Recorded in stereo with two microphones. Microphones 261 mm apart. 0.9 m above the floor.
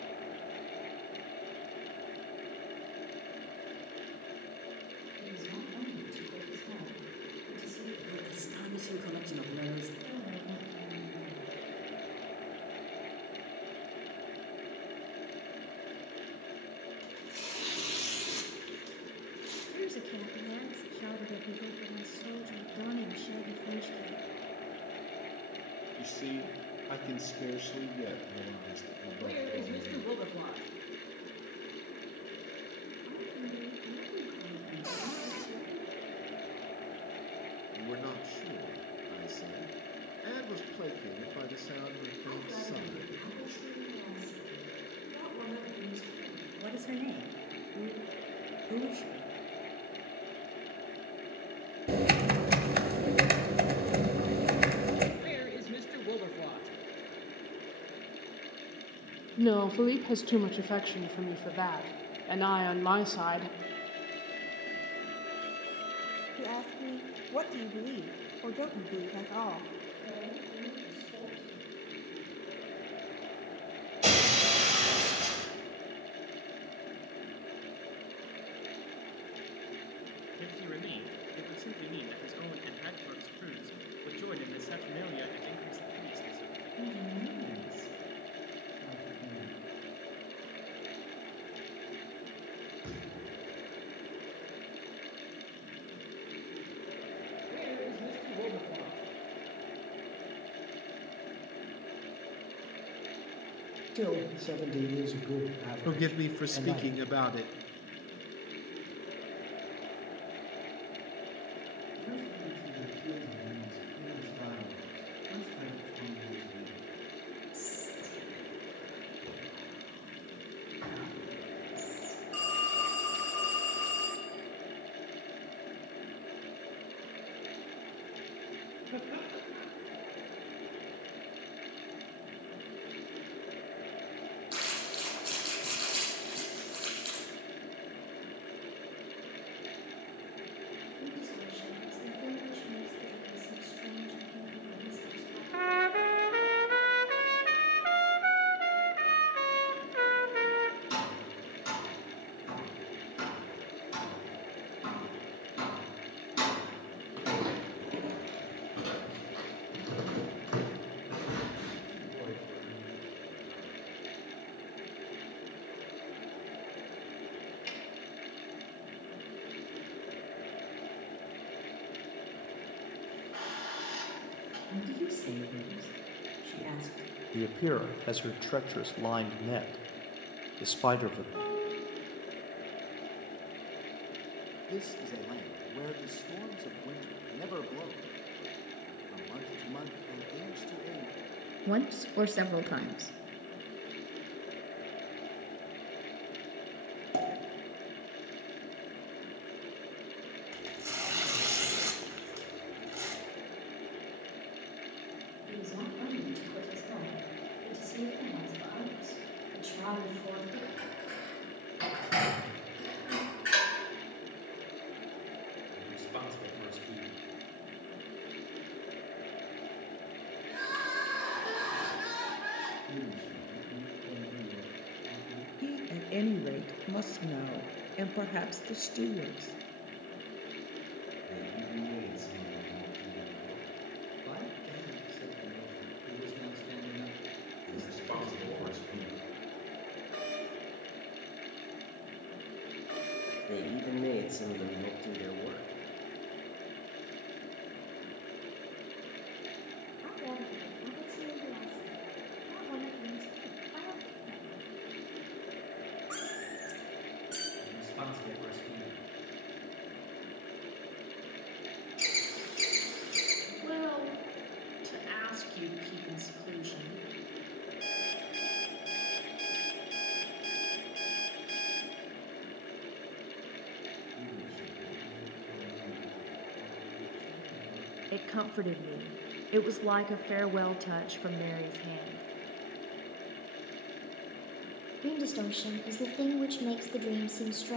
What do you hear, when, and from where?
5.2 s a woman speaking: 25° right (ahead or behind), 4 m
8.0 s a woman speaking: 55° right (ahead or behind), 1.4 m
10.0 s a woman speaking: 40° right (ahead or behind), 5 m
17.0 s tearing paper: 25° left (ahead or behind), 2.0 m
19.7 s a woman speaking: 50° left (ahead or behind), 1.1 m
26.0 s a man speaking: 30° left (ahead or behind), 0.9 m
29.2 s a woman speaking: 70° left (ahead or behind), 1.2 m
33.1 s a woman speaking: 80° right, 1.6 m
34.8 s a cupboard door: 10° left (ahead or behind), 1.3 m
37.8 s a man speaking: 55° left (ahead or behind), 0.8 m
42.3 s a woman speaking: 60° left (ahead or behind), 3 m
46.6 s a woman speaking: 35° right (ahead or behind), 1.1 m
51.9 s typing on a keyboard: 35° right (ahead or behind), 0.8 m
55.2 s a woman speaking: 40° left (ahead or behind), 0.9 m
59.4 s a woman speaking: 15° left (ahead or behind), 0.6 m
63.6 s a flute: 25° right (ahead or behind), 1.3 m
66.4 s a woman speaking: 25° left (ahead or behind), 0.7 m
70.0 s a woman speaking: centre (ahead or behind), 4 m
74.0 s breaking glass: 25° right (ahead or behind), 1.6 m
80.4 s a man speaking: 55° left (ahead or behind), 0.8 m
86.8 s a woman speaking: 50° left (ahead or behind), 1.5 m
92.8 s a thud: 20° right (ahead or behind), 7 m
97.5 s a woman speaking: 35° right (ahead or behind), 1.2 m
104.0 s a man speaking: 5° left (ahead or behind), 1.5 m
105.8 s a man speaking: 55° left (ahead or behind), 0.5 m
112.0 s a man speaking: 45° right (ahead or behind), 6.5 m
117.5 s whispering: 50° right (ahead or behind), 5.5 m
122.3 s a phone ringing: 70° right (ahead or behind), 7.5 m
128.9 s laughter: 40° right (ahead or behind), 1.3 m
134.5 s crumpling: 20° right (ahead or behind), 8 m
141.0 s a woman speaking: 55° right (ahead or behind), 6 m
145.5 s a trumpet: 40° right (ahead or behind), 0.6 m
150.9 s tapping: 55° right (ahead or behind), 8 m
157.2 s footsteps: 5° right (ahead or behind), 2 m; by 161.7 s 60° right (ahead or behind), 4.5 m
161.8 s a man speaking: 30° right (ahead or behind), 8 m
167.7 s a snare drum: 35° left (ahead or behind), 2.5 m
173.1 s a bird: 70° left (ahead or behind), 3.5 m
174.7 s a woman speaking: 30° right (ahead or behind), 2.5 m
177.3 s a man speaking: 20° left (ahead or behind), 0.6 m
181.3 s a piano: 60° left (ahead or behind), 1.9 m
184.7 s a man speaking: 15° left (ahead or behind), 0.9 m
191.7 s a woman speaking: 45° right (ahead or behind), 0.6 m
197.1 s a pop: 70° left (ahead or behind), 2 m
200.5 s tearing paper: 10° right (ahead or behind), 1.4 m
205.5 s a woman speaking: 25° right (ahead or behind), 5 m
210.5 s dishes clattering: 50° right (ahead or behind), 6.5 m
215.8 s a man speaking: 45° right (ahead or behind), 2.5 m
220.5 s crying: 5° right (ahead or behind), 5 m
222.9 s a man speaking: 65° right (ahead or behind), 8 m
225.6 s a woman speaking: 35° left (ahead or behind), 0.7 m
231.3 s a man speaking: 35° left (ahead or behind), 2.5 m
234.2 s a man speaking: 50° left (ahead or behind), 2.5 m
237.7 s a man speaking: 40° right (ahead or behind), 4 m
240.1 s a doorbell: 55° left (ahead or behind), 2.5 m
243.5 s a man speaking: 45° left (ahead or behind), 1.2 m
250.0 s a woman speaking: 10° left (ahead or behind), 1.7 m
256.1 s a cat meowing: 65° left (ahead or behind), 2 m
257.6 s a man speaking: 30° right (ahead or behind), 6 m
262.0 s an alarm: 50° left (ahead or behind), 1.9 m
263.5 s a woman speaking: 50° right (ahead or behind), 2.5 m
267.8 s an alarm clock: 55° right (ahead or behind), 1.4 m
274.2 s a man speaking: 25° right (ahead or behind), 8 m
278.1 s a woman speaking: 55° right (ahead or behind), 0.6 m
285.0 s a woman speaking: 20° left (ahead or behind), 1.3 m